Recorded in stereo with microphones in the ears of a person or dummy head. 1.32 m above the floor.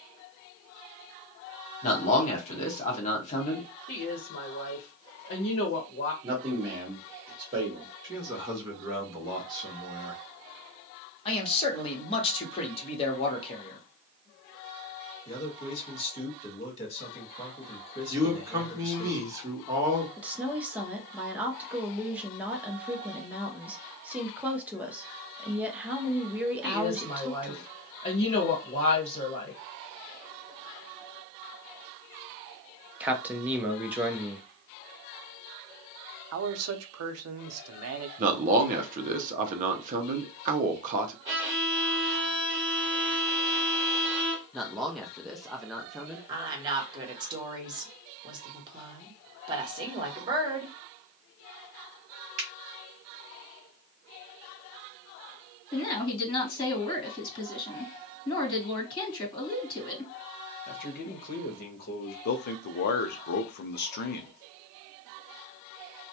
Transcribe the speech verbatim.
Not long after this, Avenant found an She is my wife. And you know what wa Nothing, ma'am. It's fatal. She has a husband around the lot somewhere. I am certainly much too pretty to be their water carrier. The other policeman stooped and looked at something crumpled and crisp. You accompany me through all... The snowy summit, by an optical illusion not unfrequent in mountains, seemed close to us, and yet how many weary she hours is it my took wife. To... And you know what wives are like. Captain Nemo rejoined me. How are such persons to manage... Not long after this, Avenant found an owl caught... Not long after this, Avenant found an... I'm not good at stories, was the reply, but I sing like a bird. Now he did not say a word of his position, nor did Lord Cantrip allude to it. After getting clear of the enclosure, they'll think the wires broke from the stream.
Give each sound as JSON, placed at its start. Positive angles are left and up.
{"t": 1.8, "sound": "a man speaking", "side_deg": 45, "distance_m": 1.2}
{"t": 3.9, "sound": "a woman speaking", "side_deg": 55, "distance_m": 0.9}
{"t": 6.2, "sound": "a man speaking", "side_deg": -30, "distance_m": 1.1}
{"t": 8.0, "sound": "a man speaking", "side_deg": -20, "distance_m": 0.9}
{"t": 11.2, "sound": "a man speaking", "side_deg": 35, "distance_m": 1.0}
{"t": 15.2, "sound": "a man speaking", "side_deg": 35, "distance_m": 1.5}
{"t": 18.1, "sound": "a man speaking", "side_deg": -15, "distance_m": 1.0}
{"t": 20.2, "sound": "a woman speaking", "side_deg": -5, "distance_m": 0.7}
{"t": 26.6, "sound": "a woman speaking", "side_deg": 35, "distance_m": 1.4}
{"t": 33.0, "sound": "a man speaking", "side_deg": -5, "distance_m": 0.6}
{"t": 36.3, "sound": "a man speaking", "side_deg": -80, "distance_m": 0.6}
{"t": 38.2, "sound": "a man speaking", "side_deg": -40, "distance_m": 0.5}
{"t": 41.2, "sound": "a violin", "side_deg": -20, "distance_m": 1.7}
{"t": 44.5, "sound": "a man speaking", "side_deg": 5, "distance_m": 0.5}
{"t": 46.3, "sound": "a woman speaking", "side_deg": -20, "distance_m": 1.0}
{"t": 52.4, "sound": "a finger snap", "side_deg": -50, "distance_m": 0.6}
{"t": 55.7, "sound": "a woman speaking", "side_deg": 35, "distance_m": 1.5}
{"t": 60.7, "sound": "a man speaking", "side_deg": 50, "distance_m": 1.0}
{"t": 62.2, "sound": "a man speaking", "side_deg": 55, "distance_m": 0.5}